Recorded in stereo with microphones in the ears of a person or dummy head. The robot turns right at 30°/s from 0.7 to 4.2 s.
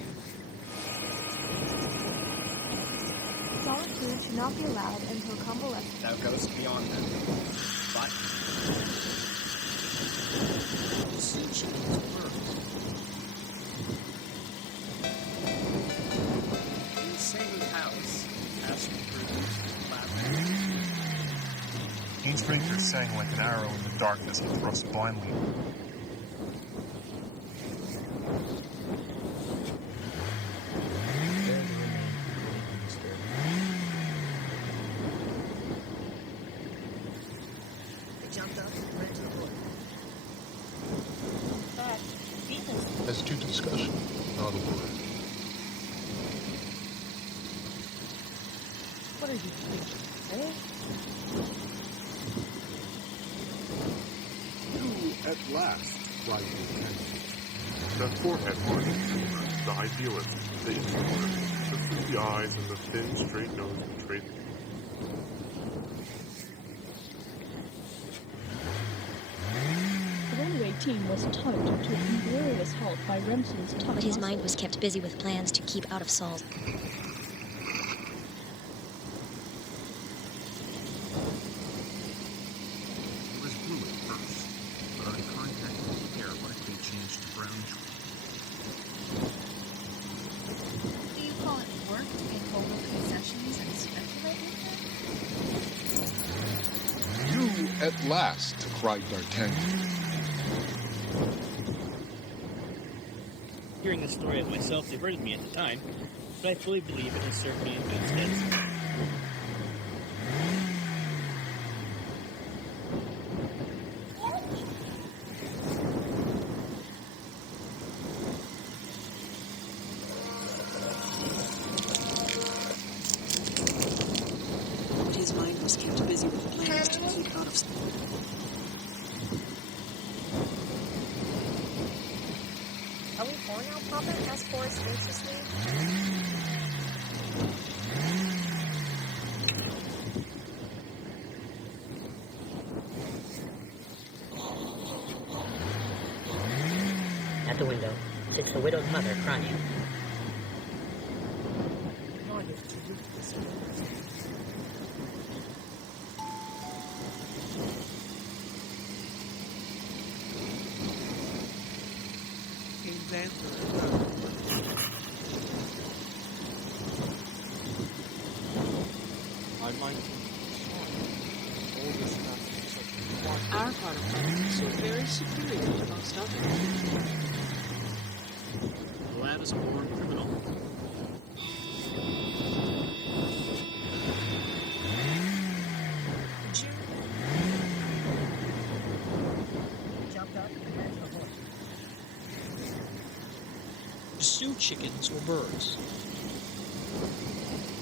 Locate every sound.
3.6 s a woman speaking: 35° left (ahead or behind); by 5.9 s 15° left (ahead or behind)
6.0 s a man speaking: 80° left
7.5 s a scream: 70° left (ahead or behind)
11.2 s a man speaking: 70° right (ahead or behind)
15.0 s a ringtone: 75° left (ahead or behind)
17.0 s a man speaking: 65° left (ahead or behind)
22.2 s a man speaking: 20° right (ahead or behind)
31.5 s a man speaking: 90° left
38.2 s a man speaking: 85° right
41.5 s a woman speaking: 40° left (ahead or behind)
43.1 s a man speaking: centre (ahead or behind)
49.2 s a woman speaking: 30° left (ahead or behind)
54.7 s a man speaking: 45° right (ahead or behind)
58.0 s a man speaking: 10° right (ahead or behind)
70.3 s a woman speaking: 35° left (ahead or behind)
74.0 s a woman speaking: 5° left (ahead or behind)
76.5 s a splash: 55° right (ahead or behind)
83.3 s a man speaking: 75° right (ahead or behind)
91.2 s a woman speaking: 90° left
95.9 s a dropped coin: 60° left (ahead or behind)
97.3 s a man speaking: 5° right (ahead or behind)
103.8 s a man speaking: 40° right (ahead or behind)
108.5 s a clap: 15° right (ahead or behind)
114.2 s a child speaking: 30° right (ahead or behind)
120.0 s a blender: 70° left (ahead or behind)
121.8 s crushing: 50° right (ahead or behind)
125.1 s a woman speaking: 85° left
126.6 s a child speaking: 50° left (ahead or behind)
133.2 s a woman speaking: 15° right (ahead or behind)
139.4 s a dropped coin: 10° right (ahead or behind)
144.3 s sawing: 25° right (ahead or behind)
147.5 s a man speaking: 10° right (ahead or behind)
152.2 s a woman speaking: 35° right (ahead or behind)
156.2 s a doorbell: centre (ahead or behind)
162.8 s a woman speaking: 50° left (ahead or behind)
164.5 s writing: 5° right (ahead or behind)
169.6 s a man speaking: 30° right (ahead or behind)
173.5 s a woman speaking: centre (ahead or behind)
179.1 s a man speaking: 85° right
181.4 s a violin: 30° right (ahead or behind)
186.4 s a woman speaking: 65° right (ahead or behind)
190.0 s a man speaking: 65° left (ahead or behind)
194.2 s a man speaking: 35° left (ahead or behind)